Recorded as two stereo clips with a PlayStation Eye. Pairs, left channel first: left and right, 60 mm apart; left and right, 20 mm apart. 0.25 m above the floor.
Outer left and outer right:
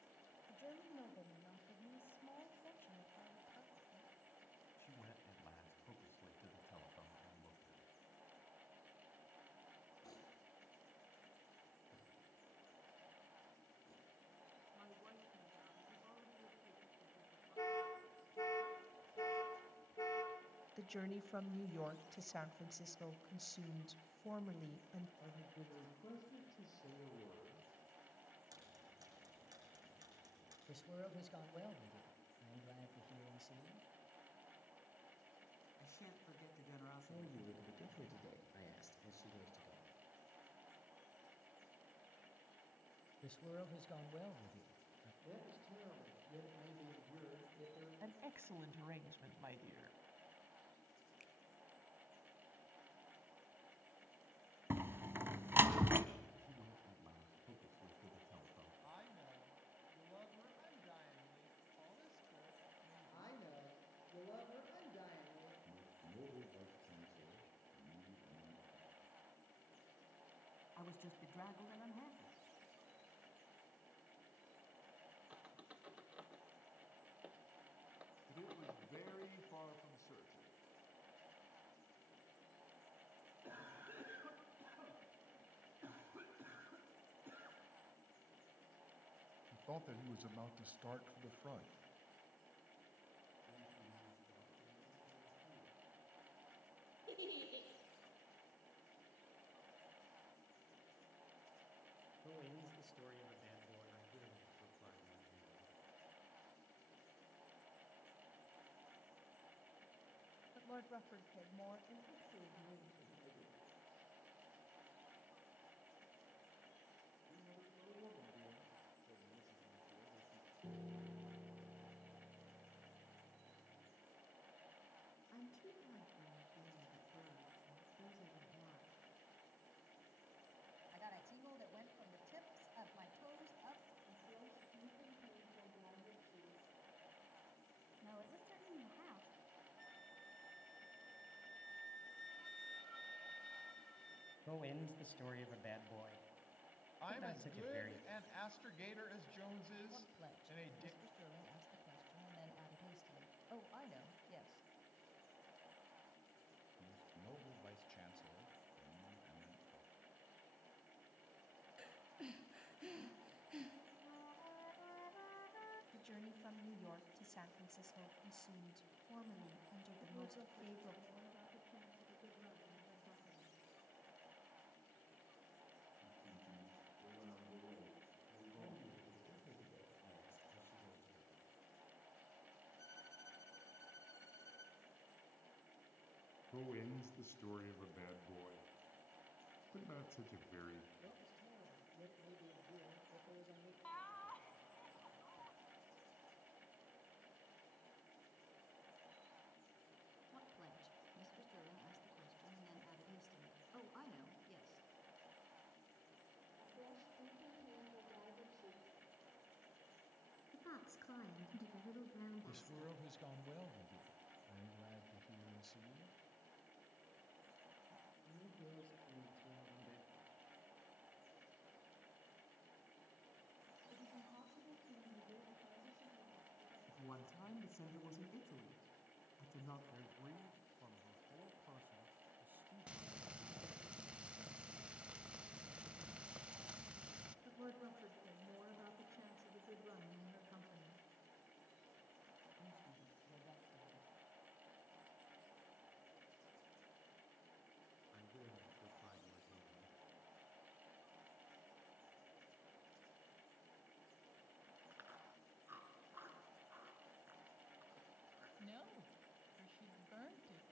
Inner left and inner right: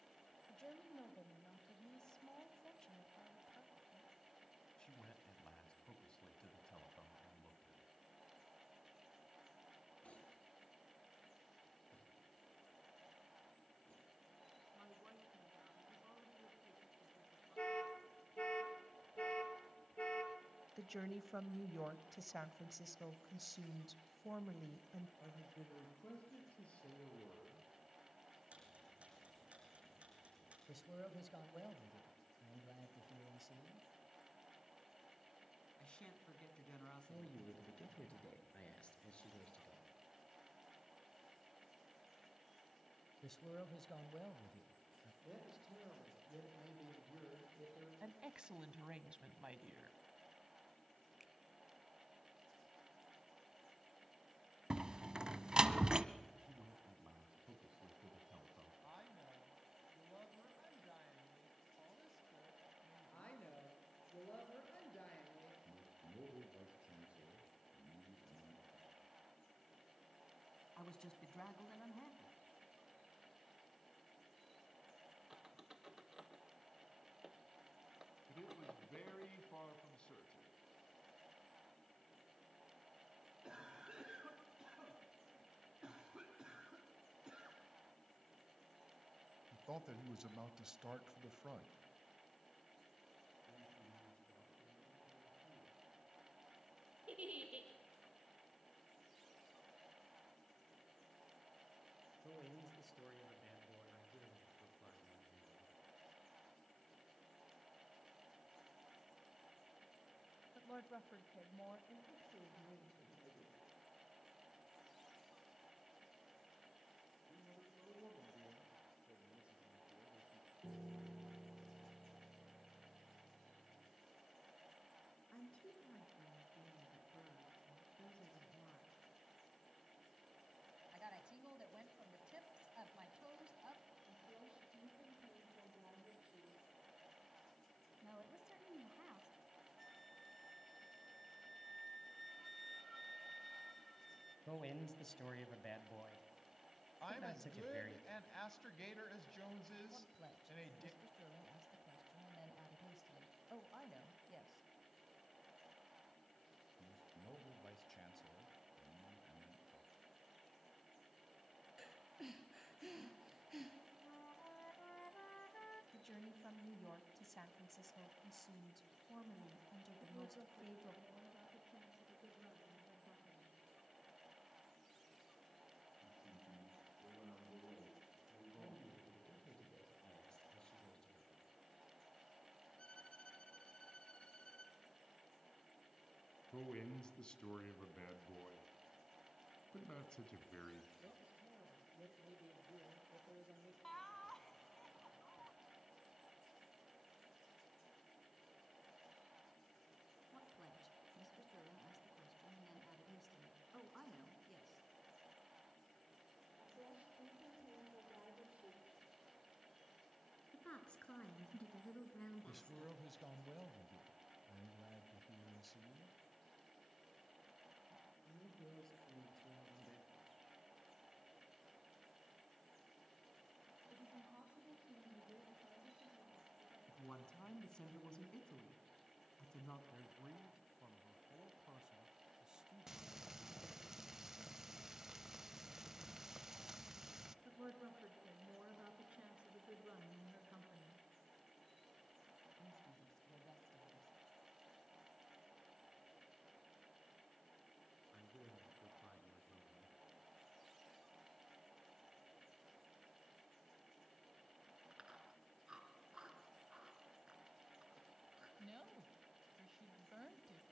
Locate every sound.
0.5 s a woman speaking: 35° left (ahead or behind), 1.4 m
4.8 s a man speaking: 40° left (ahead or behind), 1.8 m
10.0 s cutlery clinking: 80° left, 4 m
14.7 s a woman speaking: 20° right (ahead or behind), 3.5 m
17.6 s an alarm: 65° left (ahead or behind), 4.5 m
20.8 s a woman speaking: centre (ahead or behind), 0.9 m
25.2 s a man speaking: 75° left (ahead or behind), 5.5 m
28.5 s ticking: 85° right, 6 m
30.7 s a man speaking: 5° right (ahead or behind), 1.7 m
35.8 s a man speaking: 50° left (ahead or behind), 2 m
37.1 s a man speaking: 55° left (ahead or behind), 4 m
43.2 s a man speaking: 20° left (ahead or behind), 1.0 m
45.2 s a man speaking: 25° right (ahead or behind), 7 m
48.0 s a woman speaking: 40° right (ahead or behind), 1.2 m
51.2 s a finger snap: centre (ahead or behind), 2.5 m
54.7 s a door slam: 40° right (ahead or behind), 1.1 m
56.4 s a man speaking: 50° right (ahead or behind), 2.5 m
58.8 s a woman speaking: 5° right (ahead or behind), 1.8 m
63.1 s a woman speaking: 75° left (ahead or behind), 5 m
65.7 s a man speaking: 65° right (ahead or behind), 4.5 m
70.8 s a man speaking: 35° left (ahead or behind), 1.8 m
75.3 s a squeak: 20° right (ahead or behind), 0.8 m
78.3 s a man speaking: 55° left (ahead or behind), 1.9 m
83.4 s a cough: 35° right (ahead or behind), 3 m
89.5 s a man speaking: 25° right (ahead or behind), 1.0 m
93.5 s a man speaking: 55° left (ahead or behind), 7 m
97.1 s a giggle: 80° right, 4 m
102.2 s a man speaking: 5° left (ahead or behind), 3 m
103.9 s a man speaking: 15° left (ahead or behind), 3 m
110.5 s a woman speaking: 35° left (ahead or behind), 1.0 m
111.9 s a woman speaking: 45° left (ahead or behind), 4 m
117.3 s a man speaking: 75° right (ahead or behind), 5.5 m
120.6 s a piano: 35° right (ahead or behind), 2.5 m
125.3 s a woman speaking: 60° left (ahead or behind), 3.5 m
130.9 s a woman speaking: 50° right (ahead or behind), 2 m
134.1 s a woman speaking: 45° right (ahead or behind), 9 m
138.0 s a woman speaking: 30° right (ahead or behind), 1.6 m
139.8 s a flute: 10° left (ahead or behind), 1.6 m
144.5 s a man speaking: 25° left (ahead or behind), 1.6 m
147.0 s a woman speaking: 15° left (ahead or behind), 1.4 m
149.9 s a woman speaking: 10° right (ahead or behind), 1.0 m
156.8 s a man speaking: 10° left (ahead or behind), 1.5 m
161.8 s breathing: 15° right (ahead or behind), 3 m
164.0 s a flute: 55° left (ahead or behind), 0.7 m
165.9 s a woman speaking: 10° left (ahead or behind), 1.4 m
170.0 s a woman speaking: 20° right (ahead or behind), 4 m
176.0 s a man speaking: 30° right (ahead or behind), 10 m
178.6 s a man speaking: 40° left (ahead or behind), 8 m
182.8 s a violin: 55° left (ahead or behind), 1.1 m
186.5 s a man speaking: 45° left (ahead or behind), 1.8 m
191.0 s a man speaking: 80° right, 7 m
193.8 s laughter: 20° left (ahead or behind), 1.8 m
200.3 s a woman speaking: 5° left (ahead or behind), 3 m
206.6 s a woman speaking: 80° right, 8.5 m
210.5 s a woman speaking: 60° left (ahead or behind), 3 m
212.5 s a man speaking: 5° left (ahead or behind), 1.3 m
217.9 s a woman speaking: 20° left (ahead or behind), 4 m
223.9 s a woman speaking: 65° right (ahead or behind), 7.5 m
226.9 s a woman speaking: 45° left (ahead or behind), 2.5 m
229.9 s a man speaking: 30° right (ahead or behind), 1.4 m
232.9 s frying: 20° right (ahead or behind), 0.5 m
237.4 s a woman speaking: 55° right (ahead or behind), 4 m
242.6 s a woman speaking: 25° left (ahead or behind), 2 m
248.1 s a man speaking: 5° right (ahead or behind), 3 m
254.9 s chewing: 35° right (ahead or behind), 4 m
258.6 s a woman speaking: 20° right (ahead or behind), 1.3 m